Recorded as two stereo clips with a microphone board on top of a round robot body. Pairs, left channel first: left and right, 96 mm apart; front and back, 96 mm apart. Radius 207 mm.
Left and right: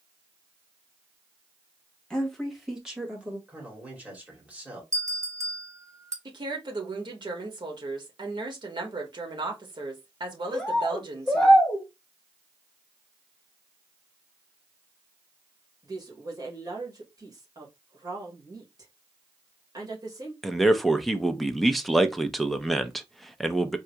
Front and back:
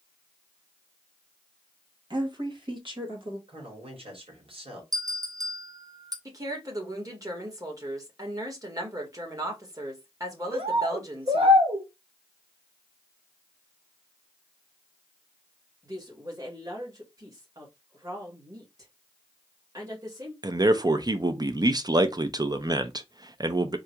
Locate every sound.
2.1 s a woman speaking: 170° left, 1.6 m; by 3.4 s 165° right, 2 m
3.5 s a man speaking: 165° right, 2.0 m
4.9 s a bell: 140° right, 1.0 m
6.2 s a woman speaking: 130° right, 1.5 m
10.5 s a bird: 175° left, 1.1 m
15.8 s a woman speaking: 135° right, 1.9 m
20.4 s a man speaking: straight behind, 0.7 m